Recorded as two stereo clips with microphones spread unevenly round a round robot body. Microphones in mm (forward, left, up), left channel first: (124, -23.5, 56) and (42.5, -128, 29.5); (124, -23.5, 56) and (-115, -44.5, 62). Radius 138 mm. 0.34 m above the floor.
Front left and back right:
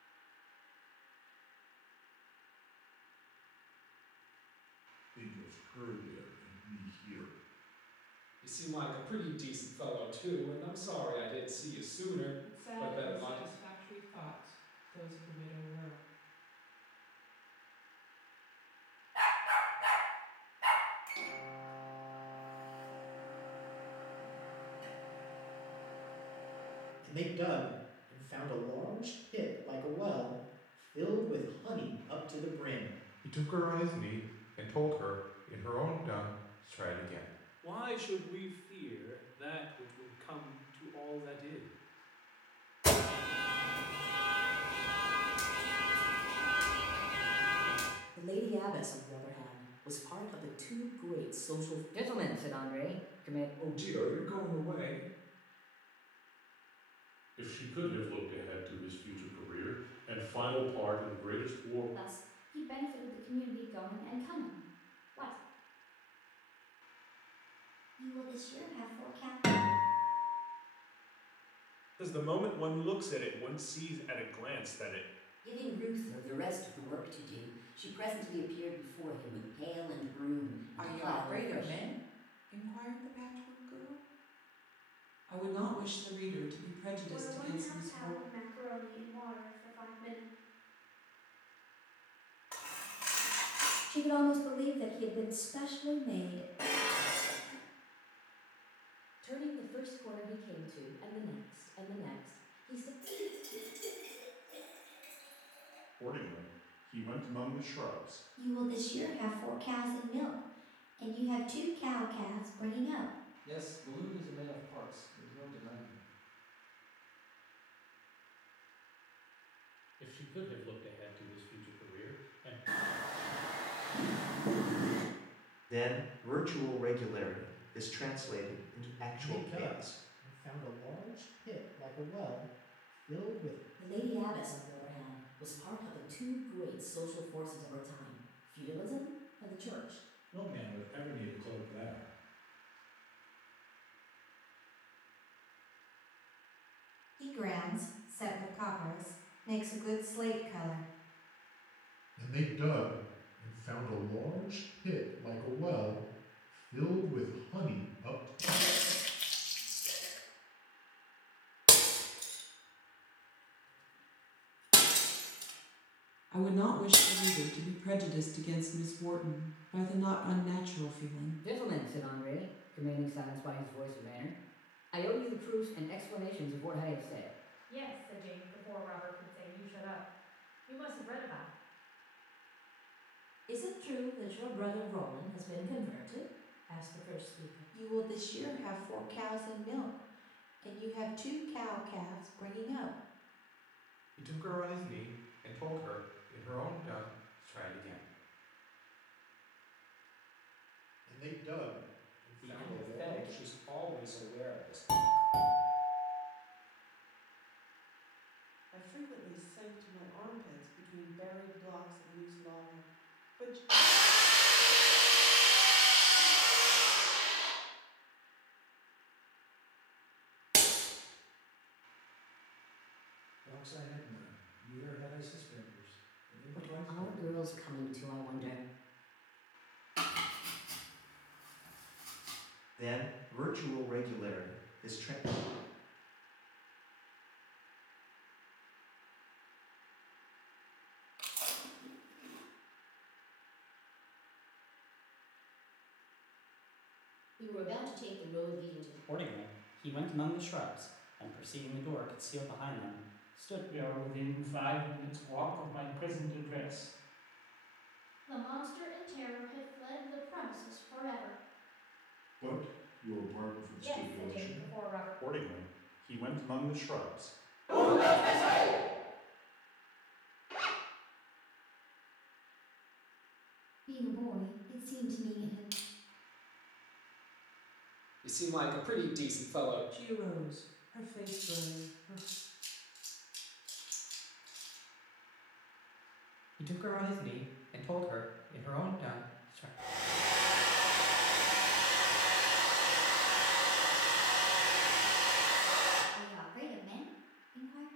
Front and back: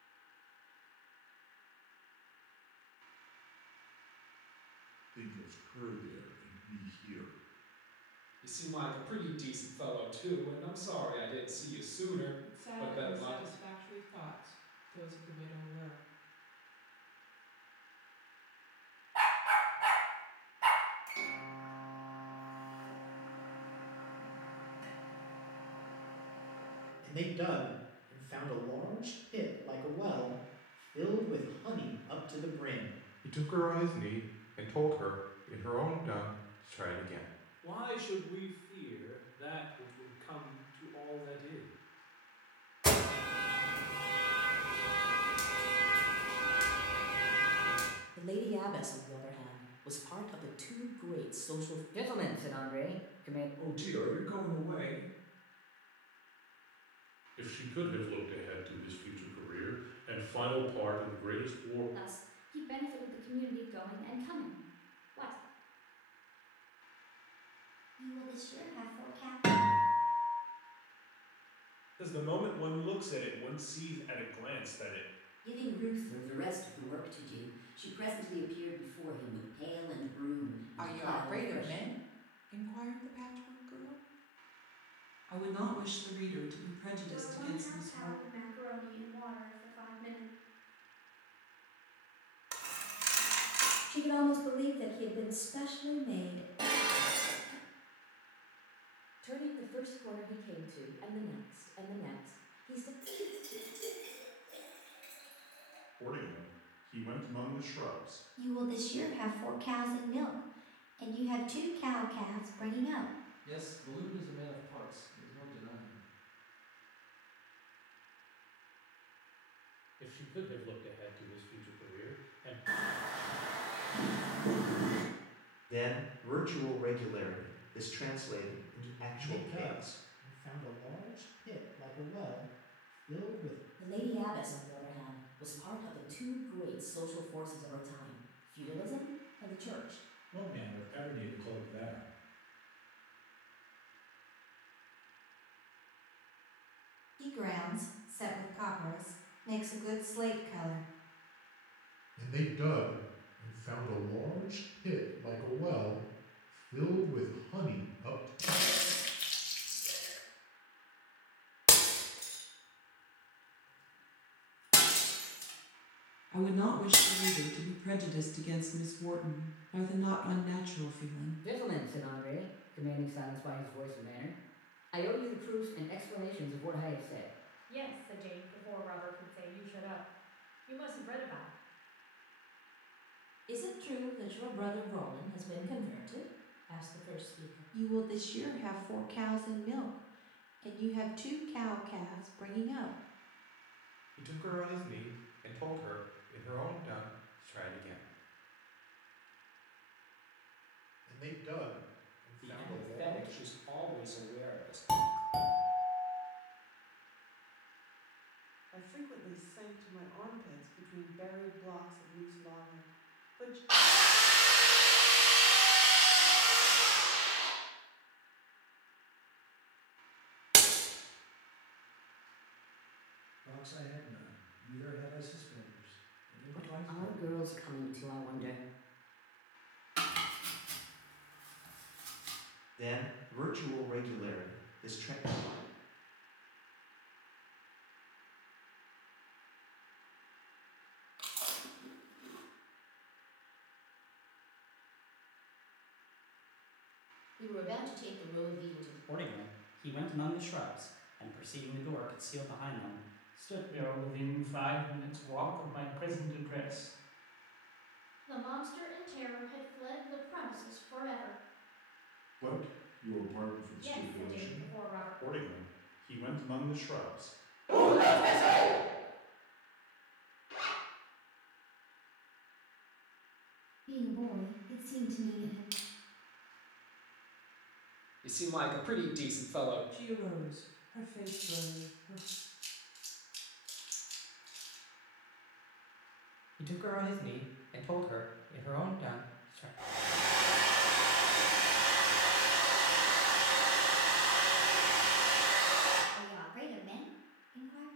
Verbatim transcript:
They just heard it and me here. You seem like a pretty decent fellow too, and I'm sorry I didn't see you sooner. Sad and satisfactory thoughts, those of the widow Lilla. And they dug and found a large pit like a well, filled with honey up to the brim. He took her on his knee and told her, in her own tongue, to try it again. Why should we fear that which will come to all that is? The Lady Abbess, on the other hand, was part of the two great social... Gentlemen, said Andre, command... Oh dear, you're going away. If she could have looked ahead to his future career and final part in the greatest war... Thus, he benefited the community going and coming. What? You will this year have four captains. Because the moment one looks at it, one sees at a glance that it... Giving Reuther the rest of the work to do, she presently appeared before him with pale and broom. Are you afraid of men? Inquired the patchwork girl. I would not wish the reader to be prejudiced We're against this work. We're going to have macaroni and water for five minutes. She could almost believe that he had been specially made. Turning the first corner he came to, and the next, and the next, he said... Accordingly, he went among the shrubs. You will this year have four cows and milk, and you have two cow calves bringing up. Yes, Balloon is a man of parts. There's no denying him. If she could have looked ahead to his future career, and... Then, virtual regularity is translated into actual chaos. And found a large pit like a well, filled with... The Lady Abbess, on the other hand, was part of the two great social forces of her time, feudalism and the church. What man would ever need a cloak there? He grounds, set with coppers, makes a good slate color. And they dug and found a large pit like a well, filled with honey up to... I would not wish the reader to be prejudiced against Miss Wharton by the not unnatural feeling. Gentlemen, said Andre, commanding silence by his voice and manner, I owe you the proofs and explanations of what I have said. Yes, said James, before Robert could say, you shut up. You must have read about it. Is it true that your brother Roland has been converted? Asked the first speaker. You will this year have four cows and milk, and you have two cow calves bringing up. He took her on his knee and told her, in her own tongue, to try it again. And they dug and found a wall. She's always aware of this. I frequently sank to my armpits between buried blocks of loose lava, which... Blocks I had none. Neither had I suspenders. What are our girls coming to, I wonder? Then, virtual regularity is tracked. We were about to take the road leading to... Accordingly, he went among the shrubs, and perceiving the door concealed behind them, stood... We are within five minutes' walk of my present address. The monster in terror had fled the premises forever. But your pardon for the yes, stipulation. Before Robert. Accordingly, he went among the shrubs. Who let me say? Being a boy, it seemed to me it had... You seem like a pretty decent fellow. She arose, her face burning. Her... He took her on his knee and told her, in her own tongue, to try. Are you afraid of men? Inquired.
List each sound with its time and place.
5.2 s a man speaking: 170° right, 0.9 m
8.4 s a man speaking: 120° right, 2 m
12.4 s a woman speaking: 135° left, 1.3 m
19.1 s a dog barking: 175° right, 1.3 m
21.1 s a microwave: 105° right, 1.4 m
27.0 s a man speaking: 105° right, 1.6 m
33.2 s a man speaking: 75° left, 0.8 m
37.6 s a man speaking: 55° right, 1.2 m
42.8 s an alarm: 90° left, 1.8 m
48.2 s a woman speaking: 85° right, 1.0 m
51.9 s a man speaking: 70° right, 1.0 m
53.6 s a man speaking: 150° right, 2 m
57.4 s a man speaking: 160° right, 1.3 m
61.9 s a woman speaking: 175° right, 1.1 m
68.0 s a woman speaking: 105° right, 2 m
69.4 s a guitar: 70° right, 1.1 m
72.0 s a man speaking: 50° right, 1.3 m
75.4 s a woman speaking: 15° right, 1.4 m
80.8 s a woman speaking: 80° right, 1.2 m
85.3 s a woman speaking: 100° right, 2 m
87.1 s a woman speaking: 175° left, 1.6 m
92.5 s a dropped coin: 140° left, 0.5 m
93.9 s a woman speaking: 35° left, 1.1 m
96.6 s dishes clattering: 130° left, 0.5 m
99.2 s a woman speaking: 65° left, 0.9 m
103.0 s a splash: 140° right, 2 m
106.0 s a man speaking: 140° right, 1.4 m
108.4 s a woman speaking: 130° right, 1.9 m
113.5 s a man speaking: 165° right, 2.0 m
120.0 s a man speaking: 60° left, 0.8 m
122.7 s a bird: 145° right, 1.7 m
125.7 s a man speaking: 35° right, 1.1 m
129.2 s a man speaking: 35° left, 1.4 m
133.8 s a woman speaking: 105° right, 2 m
140.3 s a man speaking: 160° right, 1.8 m
147.2 s a woman speaking: 120° left, 1.4 m
152.2 s a man speaking: 115° left, 1.4 m
158.4 s a crack: 50° left, 0.7 m
161.7 s breaking glass: 75° right, 1.1 m
166.3 s a woman speaking: 25° left, 1.1 m
171.4 s a man speaking: 35° left, 0.9 m
177.7 s a woman speaking: 150° left, 1.2 m
183.5 s a woman speaking: 130° right, 1.1 m
187.7 s a woman speaking: 100° left, 0.9 m
194.2 s a man speaking: 165° left, 1.2 m
201.1 s a man speaking: 110° right, 2.0 m
202.4 s a man speaking: 175° right, 1.1 m
204.9 s a doorbell: 85° left, 1.4 m
208.7 s a woman speaking: 100° right, 1.7 m
213.7 s a drill: 115° right, 1.7 m
220.5 s breaking glass: 150° right, 0.7 m
223.4 s a man speaking: 145° right, 2.5 m
226.6 s a woman speaking: 70° left, 0.9 m
230.0 s chopping: 160° right, 1.1 m
232.8 s a man speaking: 145° right, 1.3 m
235.2 s a gunshot: 115° right, 2.0 m
241.2 s chewing: 105° right, 0.7 m
247.4 s a woman speaking: 125° right, 2 m
249.1 s a man speaking: 20° left, 0.9 m
253.7 s a woman speaking: 110° right, 1.9 m
258.3 s a woman speaking: 175° right, 1.9 m
262.4 s a man speaking: 130° right, 2.5 m
263.8 s a woman speaking: 35° right, 1.7 m
265.2 s a man speaking: 25° right, 1.0 m
267.7 s a shout: 160° left, 1.0 m
270.5 s a zipper: 35° right, 0.9 m
273.9 s a woman speaking: 15° left, 1.3 m
275.7 s crushing: 120° right, 0.7 m
278.2 s a man speaking: 90° right, 1.1 m
279.9 s a woman speaking: 15° left, 1.1 m
281.3 s chewing: 120° right, 1.4 m
286.6 s a man speaking: 50° left, 0.9 m
289.8 s a hair dryer: 125° right, 2.5 m
296.1 s a woman speaking: 125° right, 1.8 m